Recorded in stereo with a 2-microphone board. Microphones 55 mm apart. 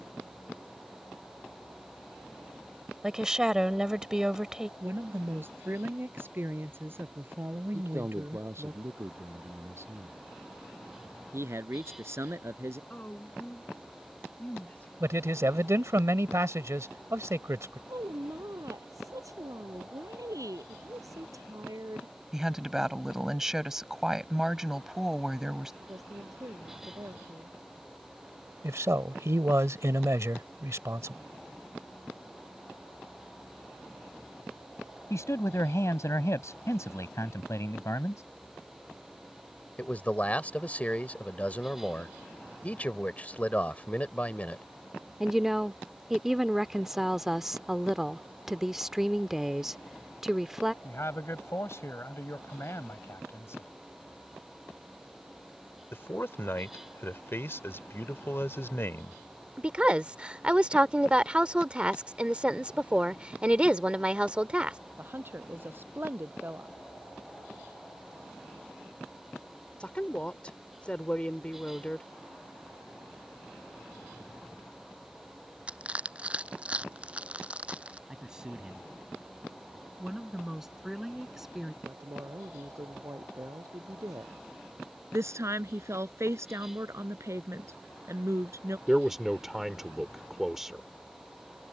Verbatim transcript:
like a shadow never to be overtaken. One of the most thrilling experiences of the following he winter. A glass of liquor down in his hand. He had reached the summit of his... Oh, you... But it is evident from many passages of sacred scripture. Oh, Ma, sit down. Why? I'm so tired. He hunted about a little and showed us a quiet, marginal pool where there was... If so, he was, in a measure, responsible. He stood with her hands on her hips, pensively contemplating the garments. It was the last of a series of a dozen or more, each of which slid off minute by minute. And you know, it even reconciles us a little to these streaming days, to reflect... You have a good force here under your command, my captains. The fourth knight had a face as beautiful as his name. Because I was talking about household tasks in the sentence before, and it is one of my household tasks. The hunter is a splendid fellow. Second what? Said William, bewildered. I pursued him. One of the most thrilling experiences. Tomorrow, these little white bells would be dead. This time he fell face downward on the pavement and moved no... There was no time to look closer.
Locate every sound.
3.0 s a woman speaking: 10° right (ahead or behind)
4.8 s a woman speaking: 45° right (ahead or behind)
7.7 s a man speaking: 50° right (ahead or behind)
11.3 s a man speaking: 50° right (ahead or behind)
12.9 s a woman speaking: 25° left (ahead or behind)
15.0 s a man speaking: 60° right (ahead or behind)
17.9 s a woman speaking: 85° right
22.3 s a woman speaking: 10° right (ahead or behind)
25.8 s a woman speaking: 75° right (ahead or behind)
28.6 s a man speaking: 60° right (ahead or behind)
35.1 s a man speaking: 60° left (ahead or behind)
39.8 s a man speaking: 25° left (ahead or behind)
45.2 s a woman speaking: 5° right (ahead or behind)
50.8 s a man speaking: 55° left (ahead or behind)
55.9 s a man speaking: 45° left (ahead or behind)
59.6 s a woman speaking: 20° right (ahead or behind)
65.0 s a woman speaking: 40° right (ahead or behind)
69.8 s a woman speaking: 20° left (ahead or behind)
75.7 s crushing: 25° right (ahead or behind)
78.1 s a man speaking: 15° right (ahead or behind)
80.0 s a woman speaking: 5° right (ahead or behind)
81.8 s a woman speaking: 75° right (ahead or behind)
85.1 s a woman speaking: 60° right (ahead or behind)
88.9 s a man speaking: 5° right (ahead or behind)